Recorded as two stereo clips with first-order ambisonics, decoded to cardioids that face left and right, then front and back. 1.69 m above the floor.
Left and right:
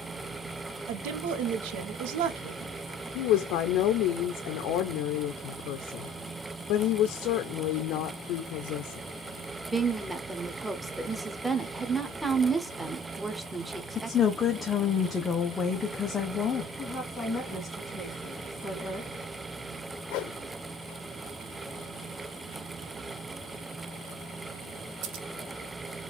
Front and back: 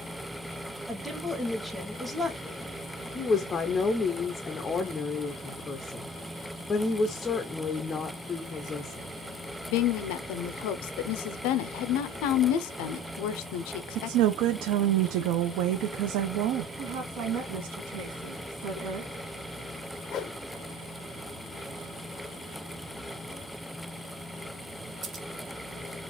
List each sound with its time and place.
0.9 s a woman speaking: 95° right, 1.0 m
3.1 s a woman speaking: 70° left, 0.5 m
9.7 s a woman speaking: 5° right, 0.7 m
13.9 s a woman speaking: 160° left, 0.7 m
16.8 s a woman speaking: straight behind, 2 m
20.1 s a whoosh: 55° left, 0.5 m
25.0 s scissors: 115° right, 1.0 m